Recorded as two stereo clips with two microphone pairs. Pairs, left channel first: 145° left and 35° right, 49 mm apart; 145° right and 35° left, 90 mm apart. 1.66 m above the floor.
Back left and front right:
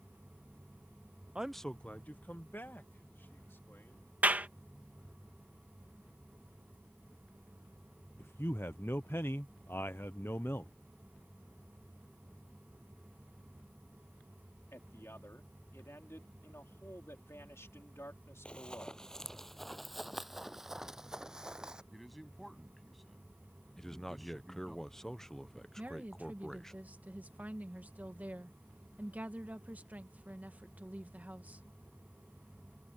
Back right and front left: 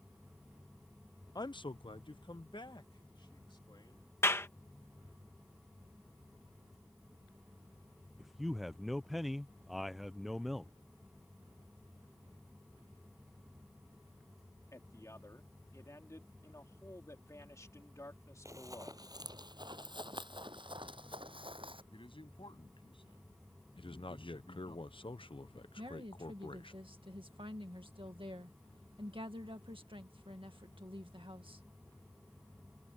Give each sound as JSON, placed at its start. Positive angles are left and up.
{"t": 1.4, "sound": "a man speaking", "azimuth_deg": -105}
{"t": 4.2, "sound": "a clap", "azimuth_deg": -85}
{"t": 8.2, "sound": "a man speaking", "azimuth_deg": 120}
{"t": 14.7, "sound": "a man speaking", "azimuth_deg": 160}
{"t": 18.4, "sound": "running footsteps", "azimuth_deg": 85}
{"t": 21.9, "sound": "a man speaking", "azimuth_deg": -130}
{"t": 23.8, "sound": "a man speaking", "azimuth_deg": -135}
{"t": 25.8, "sound": "a woman speaking", "azimuth_deg": 20}